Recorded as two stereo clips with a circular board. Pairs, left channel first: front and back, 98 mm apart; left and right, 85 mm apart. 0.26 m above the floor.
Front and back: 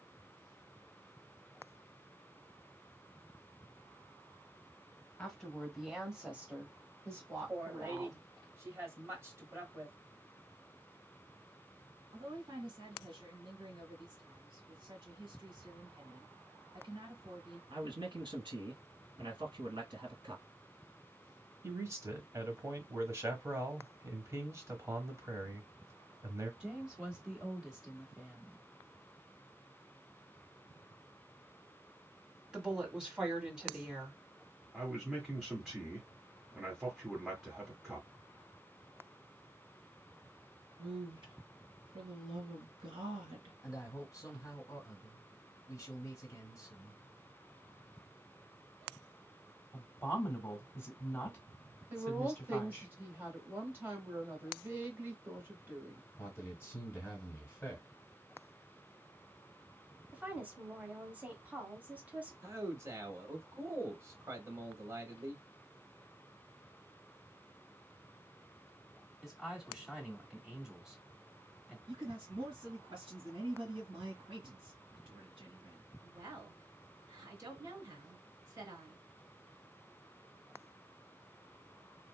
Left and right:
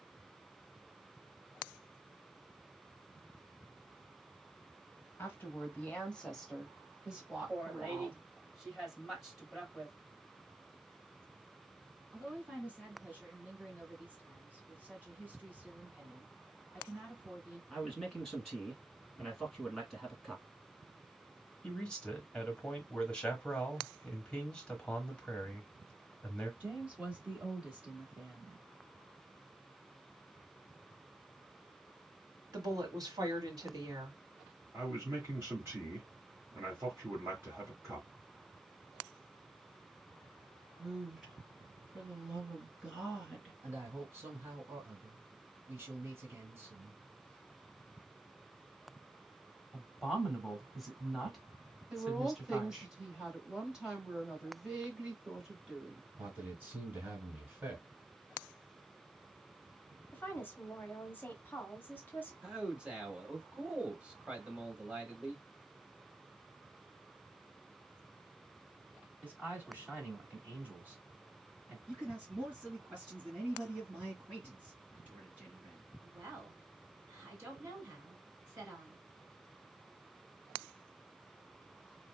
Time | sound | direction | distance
5.2 | a woman speaking | 70° left | 1.2 m
7.5 | a woman speaking | 170° right | 1.4 m
12.1 | a woman speaking | 155° right | 1.8 m
17.7 | a man speaking | 175° right | 1.8 m
21.6 | a man speaking | 155° left | 1.0 m
26.6 | a woman speaking | 115° right | 1.0 m
32.5 | a woman speaking | 100° right | 1.3 m
34.7 | a man speaking | 105° right | 1.6 m
40.8 | a woman speaking | 175° right | 2.0 m
43.6 | a man speaking | 40° right | 1.5 m
49.7 | a woman speaking | 5° right | 1.1 m
51.9 | a woman speaking | 160° right | 1.2 m
56.2 | a man speaking | 40° right | 1.7 m
60.1 | a woman speaking | 120° left | 1.0 m
62.4 | a man speaking | 155° right | 1.0 m
69.2 | a man speaking | 100° right | 1.4 m
71.9 | a man speaking | 160° right | 1.8 m
76.0 | a woman speaking | 135° right | 2.5 m